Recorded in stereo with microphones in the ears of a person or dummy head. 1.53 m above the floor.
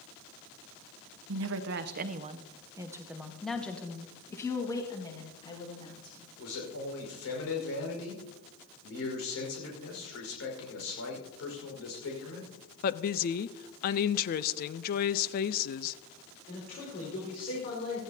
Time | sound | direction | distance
1.3 | a woman speaking | 75° right (ahead or behind) | 0.9 m
6.4 | a man speaking | 85° left | 5 m
12.8 | a woman speaking | 50° left (ahead or behind) | 0.6 m
16.5 | a man speaking | 55° left (ahead or behind) | 5 m